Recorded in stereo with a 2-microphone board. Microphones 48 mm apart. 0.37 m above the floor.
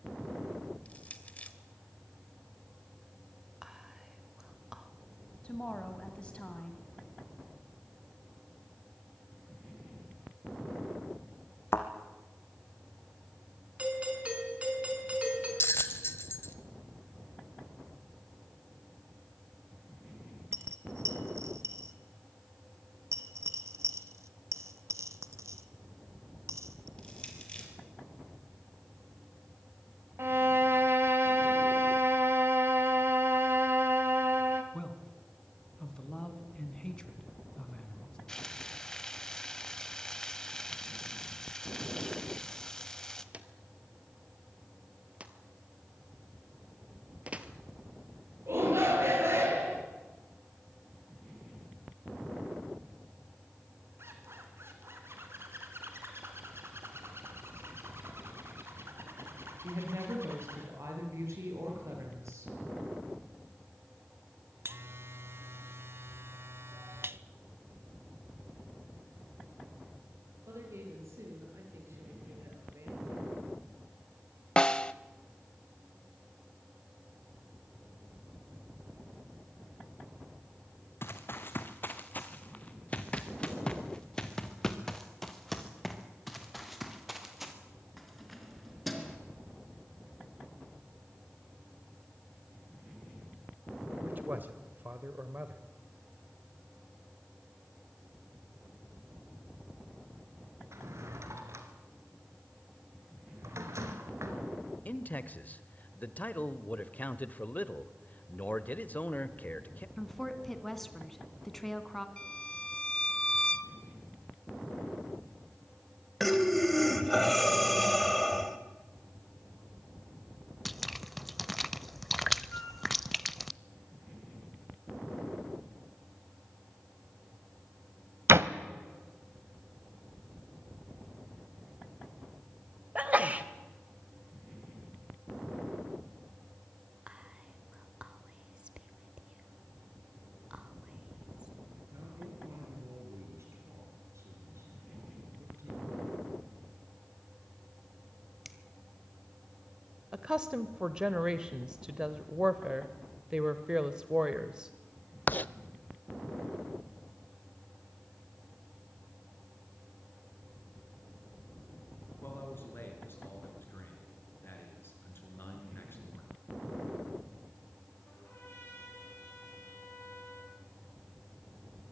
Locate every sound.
0.8 s crushing: 30° left (ahead or behind), 1.8 m
3.6 s whispering: 10° right (ahead or behind), 1.4 m
5.4 s a woman speaking: 25° left (ahead or behind), 2.5 m
11.7 s a thud: 60° left (ahead or behind), 2.5 m
13.8 s a doorbell: 25° right (ahead or behind), 6 m
15.6 s a bell: 55° left (ahead or behind), 1.5 m
20.5 s a dropped coin: 80° right, 1.4 m
27.0 s crushing: 25° left (ahead or behind), 5 m
30.2 s a violin: 55° right (ahead or behind), 1.7 m
34.7 s a man speaking: 20° left (ahead or behind), 3 m
38.3 s frying: 15° left (ahead or behind), 1.3 m
43.3 s a drawer: 30° right (ahead or behind), 1.7 m
48.5 s a shout: 60° right (ahead or behind), 6 m
54.0 s a zipper: 60° right (ahead or behind), 4 m
59.6 s a woman speaking: 75° right (ahead or behind), 7.5 m
64.7 s a buzzer: 60° right (ahead or behind), 0.9 m
70.5 s a woman speaking: 70° right (ahead or behind), 8.5 m
74.6 s a snare drum: 20° left (ahead or behind), 0.7 m
81.0 s running footsteps: 55° left (ahead or behind), 2.0 m; by 87.5 s 5° right (ahead or behind), 4 m
88.0 s keys jangling: centre (ahead or behind), 3.5 m
93.9 s a man speaking: 40° right (ahead or behind), 1.7 m
100.7 s a drawer: 80° right, 3 m
104.8 s a man speaking: 35° left (ahead or behind), 1.2 m
110.0 s a woman speaking: 5° left (ahead or behind), 2.5 m
112.2 s a violin: 20° left (ahead or behind), 0.9 m
116.2 s breathing: centre (ahead or behind), 2 m
120.7 s dripping: centre (ahead or behind), 0.6 m
122.5 s a flute: 55° left (ahead or behind), 7 m
128.3 s a door slam: 60° right (ahead or behind), 1.1 m
132.9 s a sneeze: 30° right (ahead or behind), 1.7 m
137.1 s whispering: 20° right (ahead or behind), 0.9 m
141.9 s a man speaking: 70° right (ahead or behind), 7 m
148.4 s a finger snap: 5° right (ahead or behind), 2 m
150.1 s a woman speaking: 20° right (ahead or behind), 1.1 m
155.3 s writing: 40° left (ahead or behind), 0.5 m
162.2 s a man speaking: 50° left (ahead or behind), 6.5 m
168.1 s a trumpet: 55° left (ahead or behind), 5.5 m